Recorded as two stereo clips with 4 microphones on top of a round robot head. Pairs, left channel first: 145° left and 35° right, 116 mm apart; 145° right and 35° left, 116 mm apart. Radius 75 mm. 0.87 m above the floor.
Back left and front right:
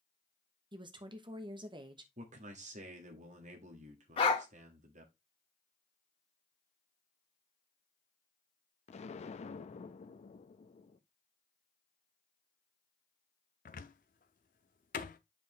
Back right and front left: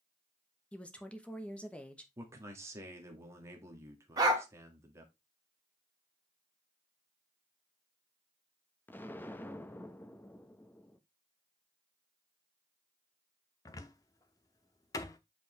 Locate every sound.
0.7 s a woman speaking: 65° right, 1.1 m
2.2 s a man speaking: 30° right, 1.7 m
4.2 s a dog barking: 100° left, 1.5 m
8.9 s an explosion: 145° left, 0.9 m
13.7 s a cupboard door: 155° left, 0.6 m